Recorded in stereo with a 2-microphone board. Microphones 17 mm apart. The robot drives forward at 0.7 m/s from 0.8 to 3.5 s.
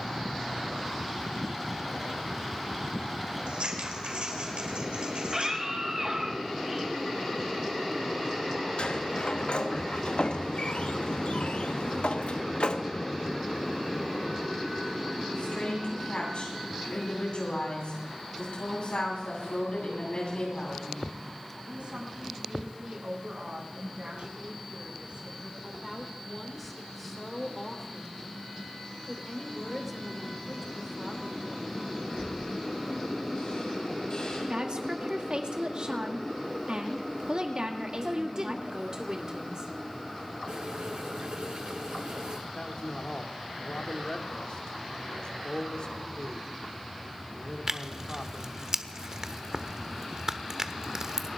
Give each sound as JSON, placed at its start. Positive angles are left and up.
{"t": 3.5, "sound": "scissors", "side_deg": -75, "distance_m": 4.0}
{"t": 5.2, "sound": "a scream", "side_deg": -35, "distance_m": 4.5}
{"t": 8.8, "sound": "a sliding door", "side_deg": 70, "distance_m": 0.8}
{"t": 15.3, "sound": "a woman speaking", "side_deg": 75, "distance_m": 8.5}
{"t": 21.7, "sound": "a woman speaking", "side_deg": -80, "distance_m": 6.5}
{"t": 25.6, "sound": "a woman speaking", "side_deg": -5, "distance_m": 3.5}
{"t": 32.1, "sound": "a squeak", "side_deg": 50, "distance_m": 10.0}
{"t": 34.5, "sound": "a woman speaking", "side_deg": -55, "distance_m": 2.0}
{"t": 38.0, "sound": "a woman speaking", "side_deg": -40, "distance_m": 2.0}
{"t": 40.5, "sound": "boiling", "side_deg": -65, "distance_m": 9.0}
{"t": 42.5, "sound": "a man speaking", "side_deg": 55, "distance_m": 2.5}
{"t": 47.7, "sound": "tearing paper", "side_deg": -35, "distance_m": 1.1}